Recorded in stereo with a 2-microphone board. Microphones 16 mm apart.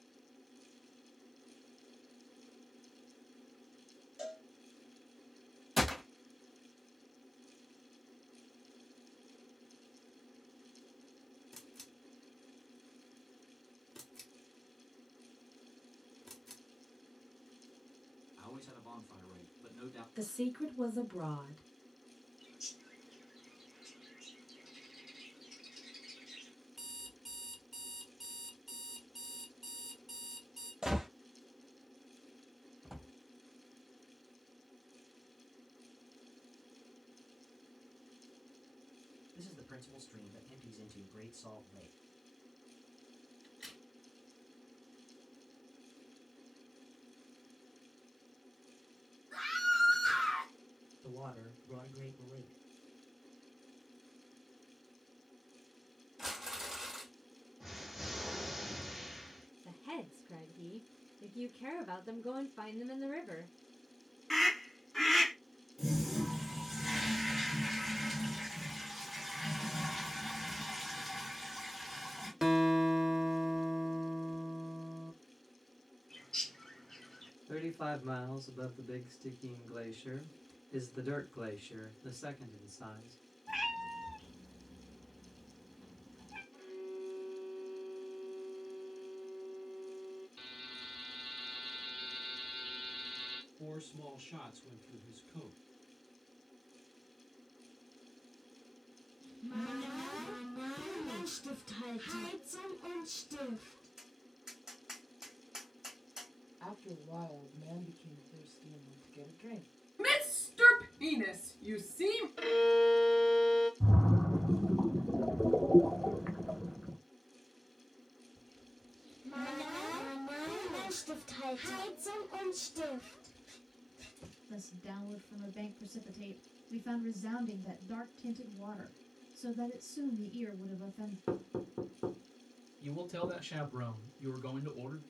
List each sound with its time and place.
4.2 s a cowbell: 40° right (ahead or behind), 1.9 m
5.8 s a gunshot: centre (ahead or behind), 1.0 m
11.5 s a camera shutter: 20° left (ahead or behind), 0.8 m
18.4 s a man speaking: 20° right (ahead or behind), 1.4 m
20.1 s a woman speaking: 20° right (ahead or behind), 1.2 m
22.4 s a bird: 35° right (ahead or behind), 1.9 m
26.8 s an alarm clock: 25° right (ahead or behind), 0.7 m
30.8 s a gunshot: 55° right (ahead or behind), 0.7 m
32.8 s a drawer: 25° right (ahead or behind), 2.0 m
39.4 s a man speaking: 20° left (ahead or behind), 1.6 m
43.4 s a crack: 15° right (ahead or behind), 2 m
49.3 s a scream: 15° left (ahead or behind), 1.2 m
51.0 s a man speaking: 45° right (ahead or behind), 2.5 m
56.2 s crumpling: 30° right (ahead or behind), 1.6 m
57.6 s an explosion: 30° right (ahead or behind), 1.7 m
59.6 s a woman speaking: 5° right (ahead or behind), 1.7 m
64.3 s a scream: 30° left (ahead or behind), 1.2 m
65.8 s a toilet flushing: 20° right (ahead or behind), 1.6 m
72.4 s a guitar: 25° right (ahead or behind), 0.6 m
76.1 s a bird: 40° left (ahead or behind), 1.1 m
77.5 s a man speaking: 15° right (ahead or behind), 1.3 m
83.5 s a cat meowing: 15° right (ahead or behind), 1.5 m
86.5 s a violin: 35° right (ahead or behind), 1.9 m
90.4 s a buzzer: 15° right (ahead or behind), 1.9 m
93.6 s a man speaking: 30° right (ahead or behind), 2.5 m
99.2 s a cupboard door: centre (ahead or behind), 1.5 m
104.0 s tapping: 55° right (ahead or behind), 2 m
106.6 s a woman speaking: 20° right (ahead or behind), 1.9 m
110.0 s a shout: 40° right (ahead or behind), 1.9 m
112.4 s a violin: 25° left (ahead or behind), 0.8 m
113.8 s a splash: 25° left (ahead or behind), 0.6 m
118.3 s a cupboard door: 20° right (ahead or behind), 1.7 m
124.5 s a woman speaking: 45° right (ahead or behind), 2.0 m
131.3 s knocking: 5° right (ahead or behind), 1.2 m
132.8 s a man speaking: 20° right (ahead or behind), 2 m